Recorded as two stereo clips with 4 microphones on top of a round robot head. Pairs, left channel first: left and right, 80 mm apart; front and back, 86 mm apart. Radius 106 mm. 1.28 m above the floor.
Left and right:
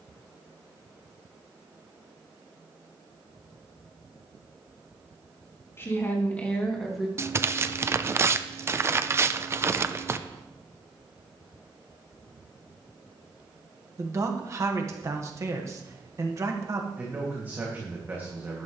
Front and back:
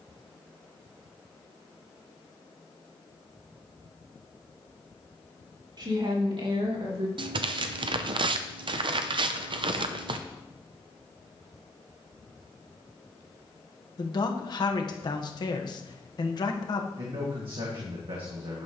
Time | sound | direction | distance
5.8 | a woman speaking | 150° left | 3.5 m
7.2 | tearing paper | 150° right | 0.6 m
14.0 | a man speaking | 35° right | 1.4 m
17.0 | a man speaking | 155° right | 2.5 m